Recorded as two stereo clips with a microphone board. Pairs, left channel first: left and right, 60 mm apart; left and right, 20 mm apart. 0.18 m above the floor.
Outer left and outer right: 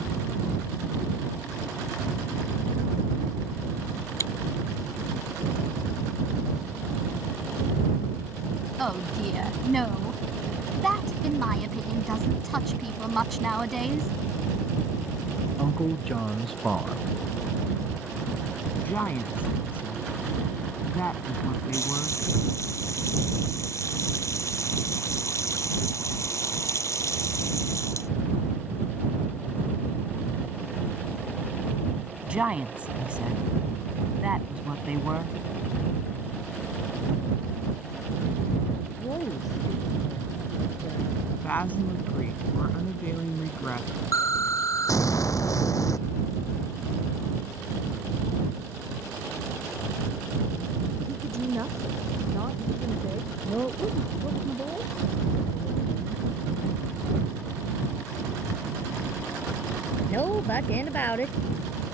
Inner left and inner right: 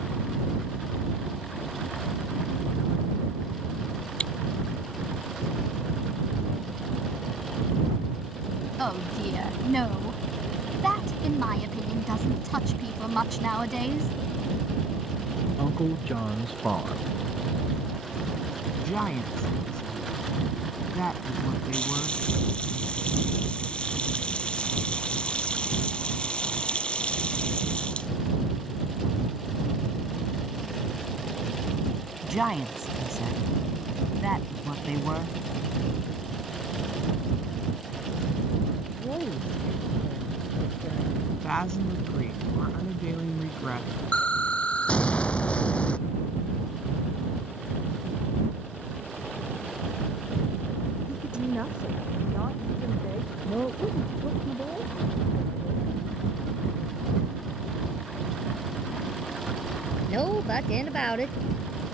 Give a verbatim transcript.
Oh dear, no. That, in my opinion, doesn't touch people much nowadays. Uncle John's farm. Giant senses. That is what they were. Giants, I said. That is what they were. Whoa! Basil and grief or unavailing regret. He could do nothing, not even beg. No, it wouldn't. What can they? No bucking about it.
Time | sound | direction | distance
4.2 | chewing | 60° left (ahead or behind) | ?
8.8 | a woman speaking | centre (ahead or behind) | ?
15.6 | a man speaking | 5° left (ahead or behind) | ?
18.8 | a woman speaking | 35° left (ahead or behind) | ?
21.7 | a running tap | 50° left (ahead or behind) | ?
32.2 | a woman speaking | 20° right (ahead or behind) | ?
38.9 | a woman speaking | 75° left (ahead or behind) | ?
41.4 | a woman speaking | 30° left (ahead or behind) | ?
44.1 | an explosion | 60° left (ahead or behind) | ?
51.1 | a woman speaking | 50° right (ahead or behind) | ?
53.5 | a woman speaking | 5° right (ahead or behind) | ?
60.1 | a woman speaking | 35° left (ahead or behind) | ?